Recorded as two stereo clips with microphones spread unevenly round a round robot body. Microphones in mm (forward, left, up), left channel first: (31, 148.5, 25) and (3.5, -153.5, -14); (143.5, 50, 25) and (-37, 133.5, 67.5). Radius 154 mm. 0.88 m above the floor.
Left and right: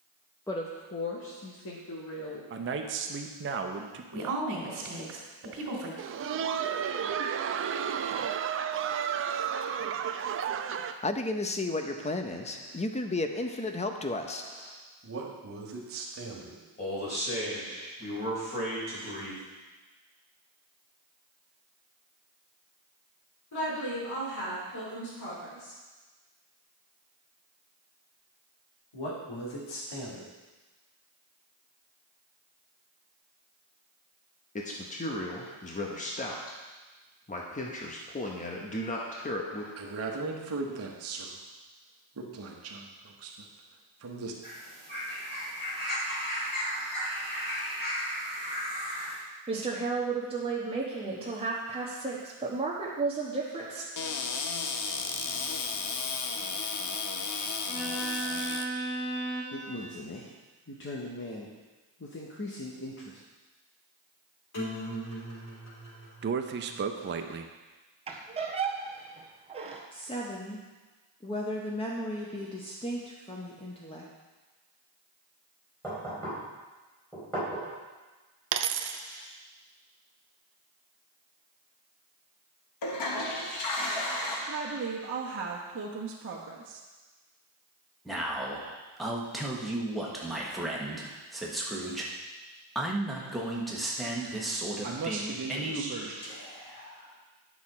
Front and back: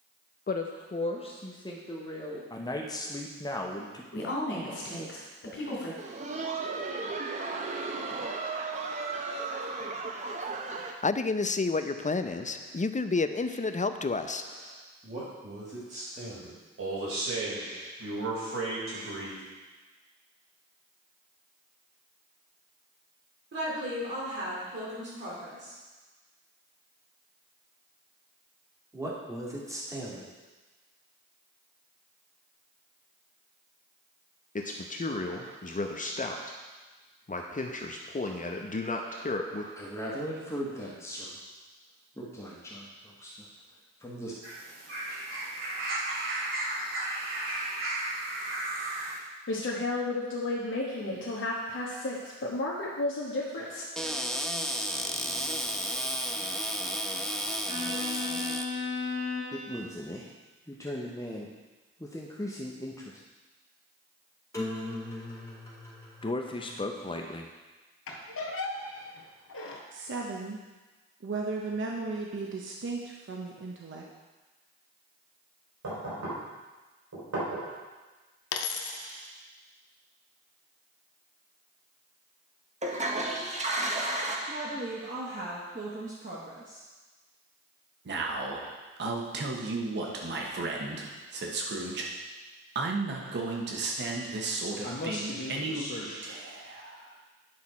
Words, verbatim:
But of course, you think the real... A night's sleep now would do... We all make mistakes, but people forget. I begin to see what your plan is. You can be of infinite help to us. What was it saying? All the same, you were afraid to breathe. But I believe I'll have Pilgrim's Progress. What was it saying? Its material is rather stout. My pincers pulling at it do not tear it with... I rather inferred that, sir, replied John Rokesmith, from the... Mister Hale would have delayed making it till half past six, but Margaret was of different... It moves in me, returned the man, with increasing interest. Dorothy spoke lightly. Seven, whether the memory be distinct from the intellect. I believe I'll have Pilgrim's Progress. Now, I'll tell you what, my friend, said Scrooge. I'm not going to stand this sort of thing any longer.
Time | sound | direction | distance
0.5 | a woman speaking | straight ahead | 0.6 m
2.5 | a man speaking | 75° right | 0.8 m
4.1 | a woman speaking | 55° right | 2.5 m
6.0 | laughter | 140° right | 0.5 m
11.0 | a man speaking | 15° left | 0.6 m
15.0 | a man speaking | 140° right | 1.6 m
16.8 | a man speaking | 145° left | 4.5 m
23.5 | a woman speaking | 125° left | 3 m
28.9 | a man speaking | 75° left | 2.5 m
34.5 | a man speaking | 15° left | 0.9 m
39.8 | a man speaking | 90° right | 1.3 m
44.4 | a bird | 145° left | 2 m
49.5 | a woman speaking | 25° right | 1.2 m
54.0 | a cupboard door | 70° left | 0.8 m
57.6 | a violin | 90° left | 4.5 m
59.5 | a man speaking | 35° left | 1.0 m
64.5 | a guitar | 45° left | 4.5 m
66.2 | a man speaking | 65° right | 0.5 m
68.1 | a squeak | 20° right | 1.3 m
69.9 | a woman speaking | 160° left | 0.9 m
75.8 | knocking | 170° left | 3.5 m
78.5 | a dropped coin | 45° right | 0.6 m
82.8 | a toilet flushing | 95° left | 1.4 m
84.5 | a woman speaking | 140° right | 1.0 m
88.0 | a man speaking | straight behind | 1.3 m
94.8 | a man speaking | 55° right | 1.0 m
96.2 | whispering | 130° left | 1.9 m